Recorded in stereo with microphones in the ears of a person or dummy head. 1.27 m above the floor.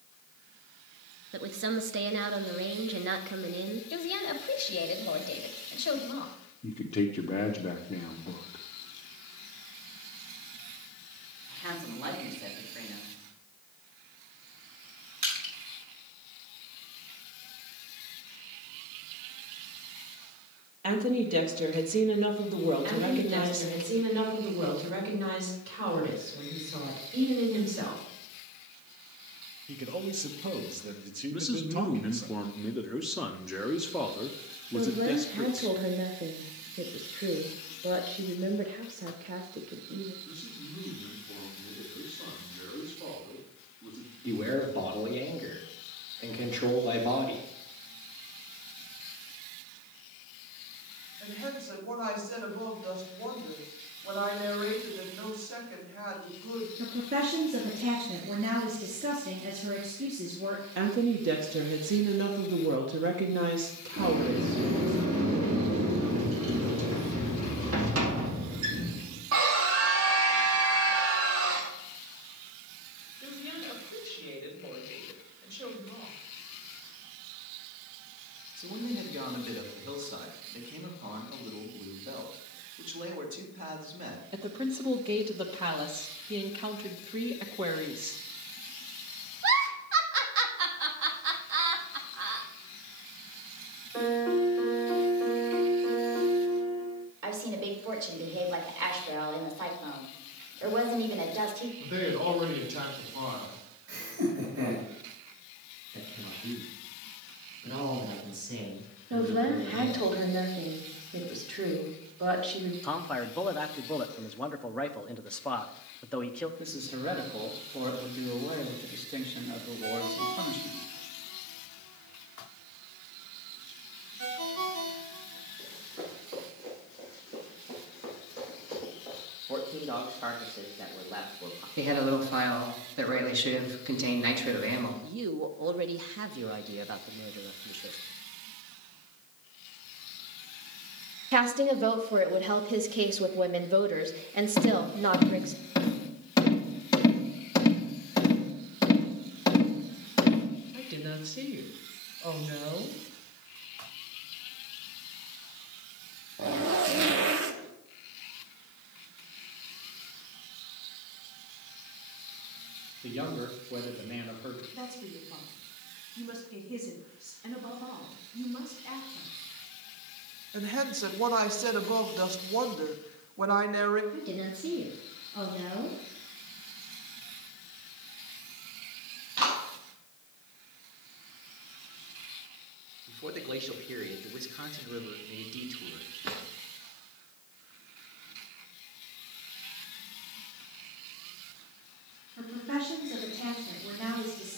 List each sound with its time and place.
1.3 s a woman speaking: 60° right (ahead or behind), 0.7 m
3.9 s a woman speaking: 50° left (ahead or behind), 1.3 m
6.6 s a man speaking: 25° left (ahead or behind), 0.7 m
11.5 s a woman speaking: 75° right (ahead or behind), 4.5 m
15.2 s crushing: 50° right (ahead or behind), 3 m
20.8 s a woman speaking: 45° right (ahead or behind), 1.3 m
22.8 s a woman speaking: 70° right (ahead or behind), 4.5 m
29.7 s a man speaking: 45° right (ahead or behind), 1.1 m
31.3 s a man speaking: 5° right (ahead or behind), 0.5 m
34.7 s a woman speaking: 40° right (ahead or behind), 0.8 m
40.2 s a man speaking: 50° right (ahead or behind), 5 m
44.2 s a man speaking: 40° right (ahead or behind), 3 m
51.2 s a woman speaking: 75° right (ahead or behind), 5 m
56.8 s a woman speaking: 40° right (ahead or behind), 2.5 m
60.8 s a woman speaking: 65° right (ahead or behind), 0.9 m
64.0 s a sliding door: 80° right, 2.5 m
69.3 s a scream: 70° right (ahead or behind), 0.8 m
73.2 s a woman speaking: 60° right (ahead or behind), 5 m
78.6 s a man speaking: 45° right (ahead or behind), 2.5 m
84.3 s a woman speaking: 30° right (ahead or behind), 1.4 m
89.4 s a giggle: 70° right (ahead or behind), 1.1 m
93.9 s a piano: 10° right (ahead or behind), 1.9 m
97.2 s a woman speaking: 70° right (ahead or behind), 3 m
101.8 s a man speaking: 60° right (ahead or behind), 3 m
103.9 s laughter: 60° right (ahead or behind), 3 m
105.9 s a man speaking: 55° right (ahead or behind), 4.5 m
109.1 s a woman speaking: 85° right, 3 m
112.8 s a man speaking: centre (ahead or behind), 0.5 m
116.6 s a man speaking: 35° right (ahead or behind), 2 m
119.8 s a ringtone: 80° right, 2 m
125.6 s running footsteps: 70° right (ahead or behind), 5.5 m; by 129.2 s 45° right (ahead or behind), 5.5 m
129.5 s a man speaking: 15° right (ahead or behind), 1.2 m
131.8 s a man speaking: 65° right (ahead or behind), 1.9 m
135.0 s a woman speaking: 70° right (ahead or behind), 0.7 m
141.3 s a woman speaking: 45° right (ahead or behind), 0.8 m
144.6 s a rattle: 15° left (ahead or behind), 0.8 m
150.7 s a woman speaking: 45° right (ahead or behind), 1.3 m
156.4 s a zipper: 65° right (ahead or behind), 0.8 m
163.0 s a man speaking: 45° right (ahead or behind), 2 m
164.7 s a woman speaking: 55° right (ahead or behind), 4.5 m
170.5 s a woman speaking: 70° right (ahead or behind), 0.9 m
174.1 s a woman speaking: 40° right (ahead or behind), 2 m
179.4 s a clap: 70° right (ahead or behind), 5 m
183.1 s a man speaking: 65° right (ahead or behind), 1.3 m
186.2 s a drawer: 55° right (ahead or behind), 1.1 m
192.4 s a woman speaking: 80° right, 2.5 m